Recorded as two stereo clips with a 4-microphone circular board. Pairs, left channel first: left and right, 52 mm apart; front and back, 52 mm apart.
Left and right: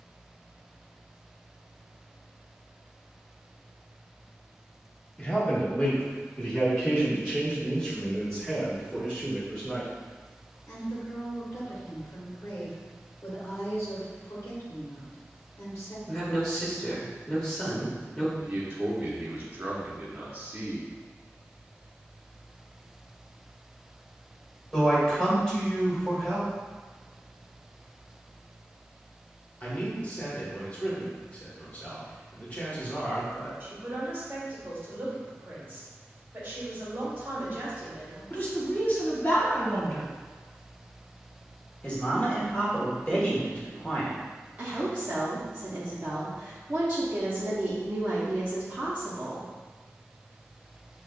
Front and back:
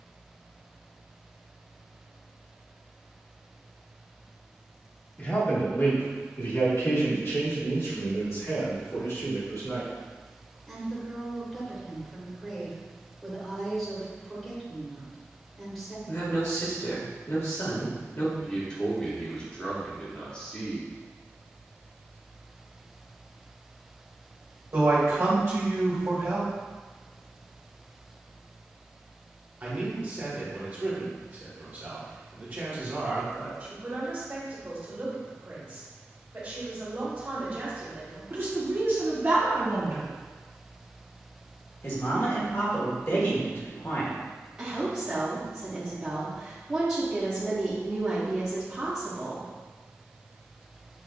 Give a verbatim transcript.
It happened late that he had occasion to change the instrument in his hand for his shoemaker's knife. And the girl looked up at him from the grave with eyes of forget-me-not, and said, "You have no sister, no son, no—" He had told me that he was drunk and did not see. So I come to you for help. I needn't send it when it's written, he said to himself. The chances are that... She put on her spectacles to look at the prince, but she was a long time adjusting them. What is the reason of that, I wonder? His mama and papa were begging him to be quiet. I hope so, said Isabel. One should get as many new ideas as possible.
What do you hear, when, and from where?
5.2 s a man speaking: 35° left, 1.0 m; by 9.9 s 15° left, 4.5 m
10.7 s a woman speaking: 85° left, 1.1 m
16.1 s a man speaking: 10° left, 1.7 m
18.4 s a man speaking: 60° right, 0.9 m
24.7 s a man speaking: 165° left, 2.0 m
29.6 s a man speaking: 140° left, 1.4 m
33.6 s a man speaking: 140° right, 1.5 m
38.3 s a woman speaking: 140° left, 1.4 m
41.8 s a man speaking: 25° left, 1.3 m
44.6 s a woman speaking: 125° right, 0.9 m